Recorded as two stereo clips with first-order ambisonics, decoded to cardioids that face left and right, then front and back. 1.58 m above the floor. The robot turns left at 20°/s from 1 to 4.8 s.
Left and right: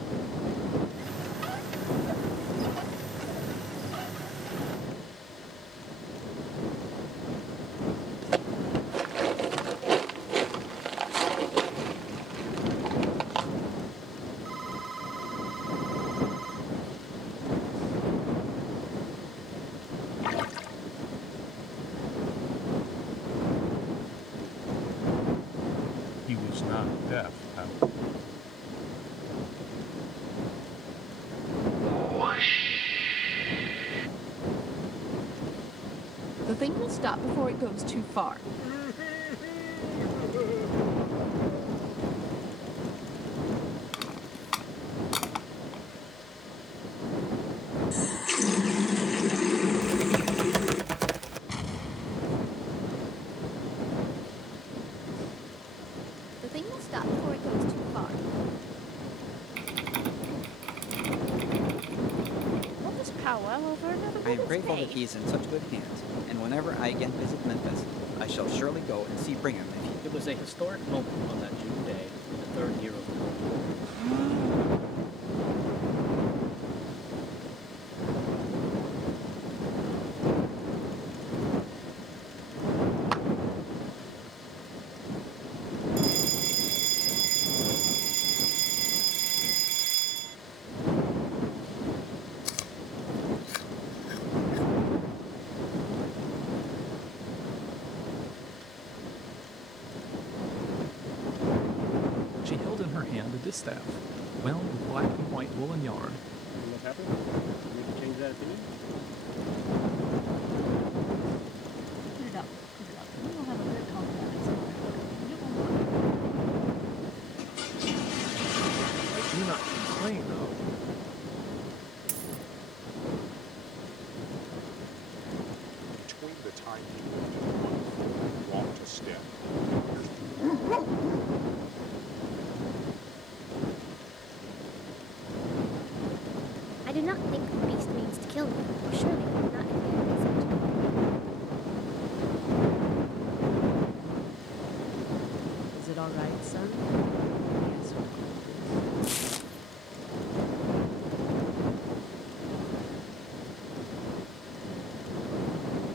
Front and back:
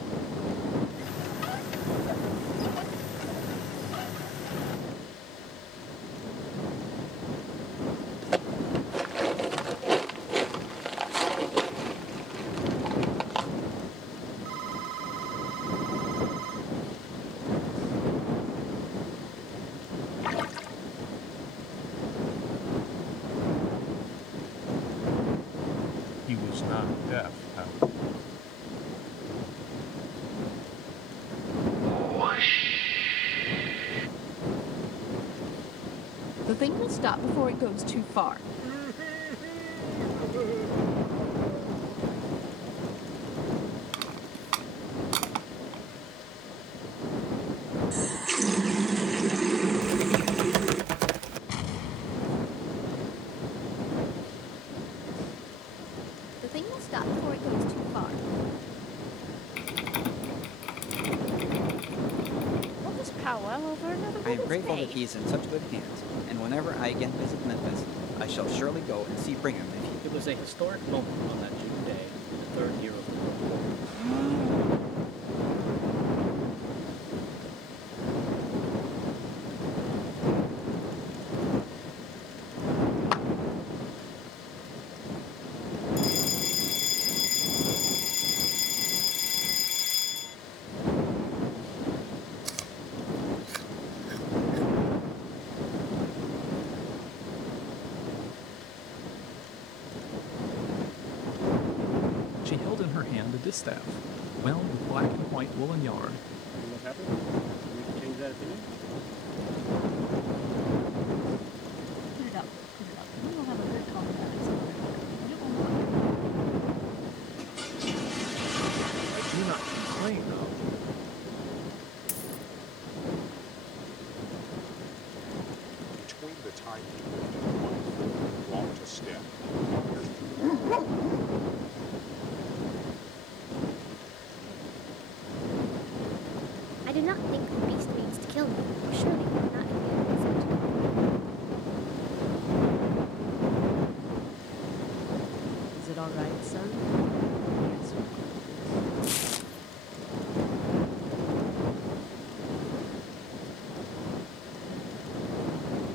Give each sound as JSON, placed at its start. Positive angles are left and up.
{"t": 8.2, "sound": "dishes clattering", "azimuth_deg": -110}
{"t": 14.4, "sound": "a phone ringing", "azimuth_deg": -160}
{"t": 20.2, "sound": "a splash", "azimuth_deg": 55}
{"t": 26.3, "sound": "a man speaking", "azimuth_deg": 40}
{"t": 27.8, "sound": "knocking", "azimuth_deg": -55}
{"t": 31.9, "sound": "a whoosh", "azimuth_deg": -150}
{"t": 36.5, "sound": "a woman speaking", "azimuth_deg": -10}
{"t": 38.6, "sound": "laughter", "azimuth_deg": 130}
{"t": 43.9, "sound": "crushing", "azimuth_deg": 165}
{"t": 47.9, "sound": "a running tap", "azimuth_deg": 140}
{"t": 49.8, "sound": "typing on a keyboard", "azimuth_deg": -165}
{"t": 51.5, "sound": "an explosion", "azimuth_deg": 10}
{"t": 56.4, "sound": "a woman speaking", "azimuth_deg": -25}
{"t": 59.6, "sound": "typing on a keyboard", "azimuth_deg": -45}
{"t": 62.8, "sound": "a woman speaking", "azimuth_deg": -95}
{"t": 64.2, "sound": "a man speaking", "azimuth_deg": 50}
{"t": 70.0, "sound": "a man speaking", "azimuth_deg": 175}
{"t": 73.8, "sound": "a blender", "azimuth_deg": -120}
{"t": 83.1, "sound": "a clap", "azimuth_deg": -20}
{"t": 86.0, "sound": "a fire alarm", "azimuth_deg": -60}
{"t": 92.5, "sound": "chewing", "azimuth_deg": 115}
{"t": 102.5, "sound": "a man speaking", "azimuth_deg": -15}
{"t": 106.5, "sound": "a man speaking", "azimuth_deg": 100}
{"t": 112.2, "sound": "a woman speaking", "azimuth_deg": 15}
{"t": 117.4, "sound": "a toilet flushing", "azimuth_deg": 85}
{"t": 119.1, "sound": "a man speaking", "azimuth_deg": 180}
{"t": 122.1, "sound": "a dropped coin", "azimuth_deg": -70}
{"t": 126.0, "sound": "a man speaking", "azimuth_deg": -90}
{"t": 130.2, "sound": "a dog barking", "azimuth_deg": 30}
{"t": 136.9, "sound": "a woman speaking", "azimuth_deg": -175}
{"t": 145.7, "sound": "a woman speaking", "azimuth_deg": 70}
{"t": 149.0, "sound": "tearing paper", "azimuth_deg": 20}